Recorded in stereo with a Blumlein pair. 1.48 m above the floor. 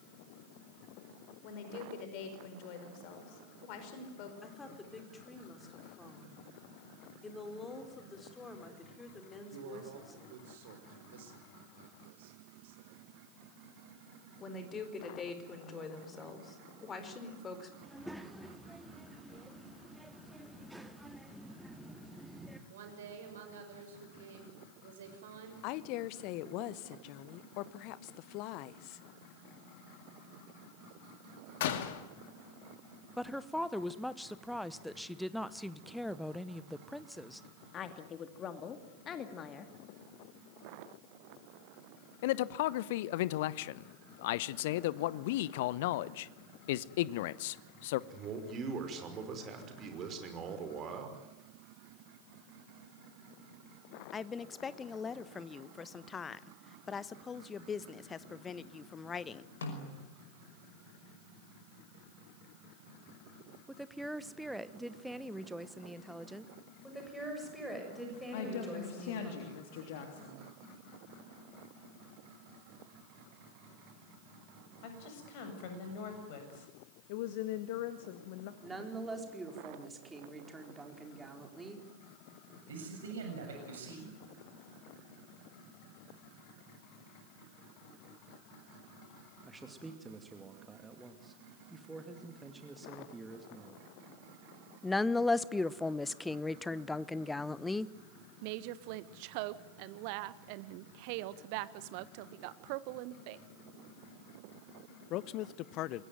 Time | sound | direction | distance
1.4 | a woman speaking | 45° left | 5 m
4.4 | a woman speaking | 15° left | 5 m
9.5 | a man speaking | 55° right | 5 m
14.4 | a woman speaking | 20° left | 4.5 m
17.8 | a child speaking | straight ahead | 2.5 m
22.7 | a woman speaking | 60° right | 7 m
25.6 | a woman speaking | 40° left | 1.2 m
31.6 | a door slam | 55° left | 2 m
33.2 | a woman speaking | 5° left | 1.1 m
37.7 | a woman speaking | 25° left | 2 m
42.2 | a man speaking | 50° left | 0.9 m
48.1 | a man speaking | 30° right | 5.5 m
54.1 | a woman speaking | 20° left | 1.1 m
59.6 | a snare drum | 65° left | 5.5 m
63.7 | a woman speaking | straight ahead | 1.3 m
66.8 | a woman speaking | straight ahead | 7 m
68.3 | a woman speaking | 50° left | 3 m
74.8 | a woman speaking | 45° left | 7.5 m
77.1 | a woman speaking | 50° left | 1.6 m
78.6 | a woman speaking | 10° right | 4.5 m
82.7 | a man speaking | 65° right | 7.5 m
89.5 | a man speaking | 10° right | 2.5 m
94.8 | a woman speaking | 10° left | 0.9 m
98.4 | a woman speaking | 45° right | 1.3 m
105.1 | a man speaking | 40° left | 0.8 m